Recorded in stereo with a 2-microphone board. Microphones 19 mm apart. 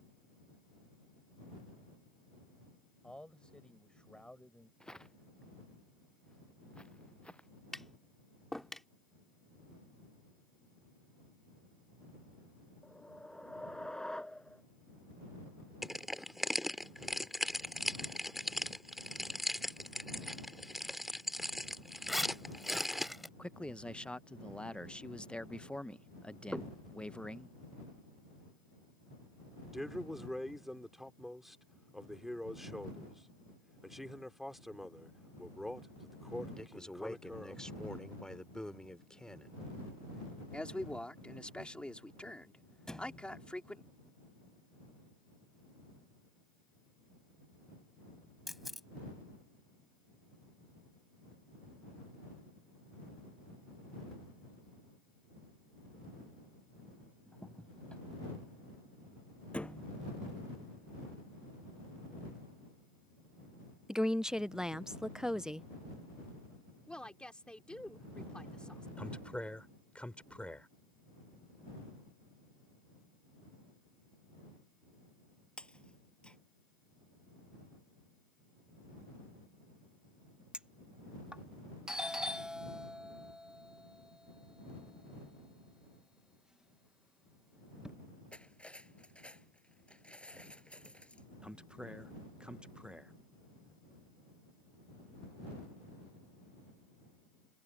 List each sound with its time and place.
3.0 s a man speaking: 50° left (ahead or behind)
4.8 s footsteps: 40° left (ahead or behind); by 7.5 s 70° left (ahead or behind)
7.7 s tapping: 15° left (ahead or behind)
12.8 s a whoosh: 35° left (ahead or behind)
15.8 s crushing: 10° right (ahead or behind)
22.1 s a zipper: 5° right (ahead or behind)
23.4 s a man speaking: 60° left (ahead or behind)
26.5 s knocking: 5° left (ahead or behind)
29.7 s a man speaking: 10° right (ahead or behind)
36.6 s a man speaking: 35° left (ahead or behind)
40.5 s a man speaking: 65° left (ahead or behind)
42.9 s a thud: 35° left (ahead or behind)
48.5 s a camera shutter: 5° right (ahead or behind)
57.3 s a crack: 85° left
59.5 s a thud: 85° left
63.9 s a woman speaking: 35° right (ahead or behind)
66.9 s a woman speaking: 55° left (ahead or behind)
69.0 s a man speaking: 85° left
75.6 s breaking glass: 60° left (ahead or behind)
80.5 s a clink: 70° right (ahead or behind)
81.9 s a doorbell: 40° right (ahead or behind)
88.3 s cutlery clinking: 75° left (ahead or behind)
91.4 s a man speaking: 55° right (ahead or behind)